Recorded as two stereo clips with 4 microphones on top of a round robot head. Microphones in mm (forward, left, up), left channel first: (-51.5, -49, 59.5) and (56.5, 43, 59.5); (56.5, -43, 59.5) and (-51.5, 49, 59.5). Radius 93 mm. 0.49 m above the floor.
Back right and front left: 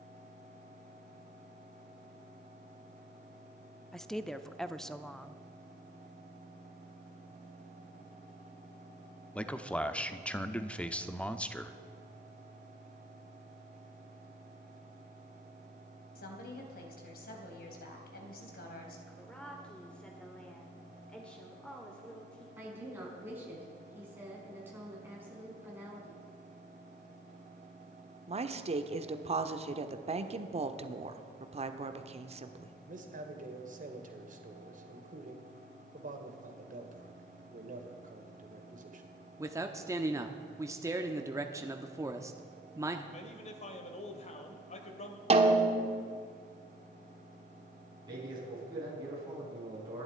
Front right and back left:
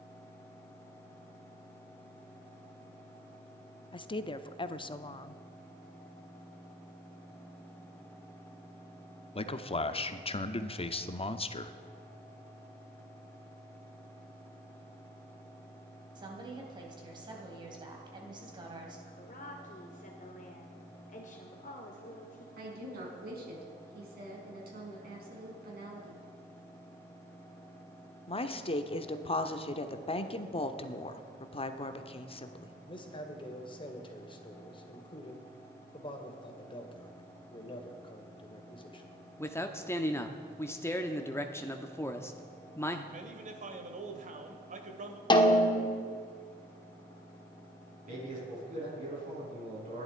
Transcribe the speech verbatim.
I stayed there for ever so long. Like a flash, he turned and faced the monster. Somebody had placed here several years back at Missus Goddard's. Rocky, said the lad, and showed all his little teeth. I do not wish it, he said in a tone of absolute finality. My stake is deposited at the bank in Baltimore, replied Barbicane simply. Miss Abigail's sanitary stores, including the bottle of Papa Delta, were never come into requisition. Without standing up, we stared in the direction of the forest. My... And even if I am an old hound, I could run... Maybe it's good and beautiful and you will adore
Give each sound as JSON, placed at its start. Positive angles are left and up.
{"t": 3.9, "sound": "a woman speaking", "azimuth_deg": -55, "distance_m": 0.7}
{"t": 9.3, "sound": "a man speaking", "azimuth_deg": -60, "distance_m": 0.9}
{"t": 16.1, "sound": "a woman speaking", "azimuth_deg": -160, "distance_m": 3.0}
{"t": 19.1, "sound": "a woman speaking", "azimuth_deg": -60, "distance_m": 2.0}
{"t": 22.6, "sound": "a woman speaking", "azimuth_deg": 115, "distance_m": 5.5}
{"t": 28.3, "sound": "a woman speaking", "azimuth_deg": 5, "distance_m": 1.2}
{"t": 32.9, "sound": "a man speaking", "azimuth_deg": 15, "distance_m": 2.0}
{"t": 39.4, "sound": "a man speaking", "azimuth_deg": 5, "distance_m": 1.0}
{"t": 43.1, "sound": "a man speaking", "azimuth_deg": 175, "distance_m": 2.0}
{"t": 45.3, "sound": "a snare drum", "azimuth_deg": 10, "distance_m": 1.5}
{"t": 48.1, "sound": "a man speaking", "azimuth_deg": 105, "distance_m": 6.5}